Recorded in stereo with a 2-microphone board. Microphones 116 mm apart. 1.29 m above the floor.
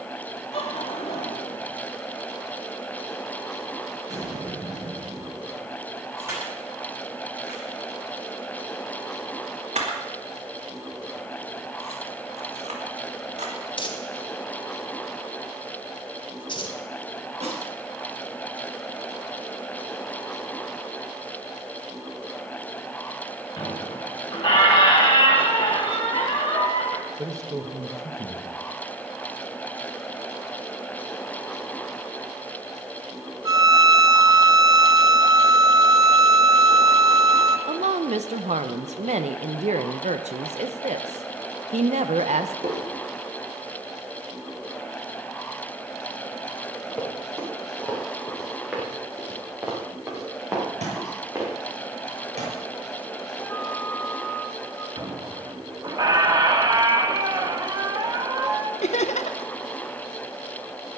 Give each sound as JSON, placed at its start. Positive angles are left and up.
{"t": 0.5, "sound": "laughter", "side_deg": 55, "distance_m": 3.0}
{"t": 4.1, "sound": "an explosion", "side_deg": -30, "distance_m": 7.0}
{"t": 6.2, "sound": "crushing", "side_deg": -25, "distance_m": 6.0}
{"t": 9.8, "sound": "a camera shutter", "side_deg": -70, "distance_m": 2.5}
{"t": 13.8, "sound": "crumpling", "side_deg": 45, "distance_m": 1.4}
{"t": 17.4, "sound": "a snare drum", "side_deg": -65, "distance_m": 5.5}
{"t": 23.6, "sound": "a squeak", "side_deg": 35, "distance_m": 3.5}
{"t": 27.2, "sound": "a man speaking", "side_deg": -30, "distance_m": 1.2}
{"t": 33.5, "sound": "a violin", "side_deg": -35, "distance_m": 0.7}
{"t": 37.7, "sound": "a woman speaking", "side_deg": -80, "distance_m": 0.9}
{"t": 42.6, "sound": "tapping", "side_deg": -80, "distance_m": 3.0}
{"t": 46.9, "sound": "running footsteps", "side_deg": 0, "distance_m": 5.0}
{"t": 50.8, "sound": "a thud", "side_deg": -80, "distance_m": 7.5}
{"t": 53.4, "sound": "a flute", "side_deg": 15, "distance_m": 2.5}
{"t": 55.0, "sound": "a squeak", "side_deg": -35, "distance_m": 1.3}
{"t": 58.8, "sound": "laughter", "side_deg": 80, "distance_m": 0.8}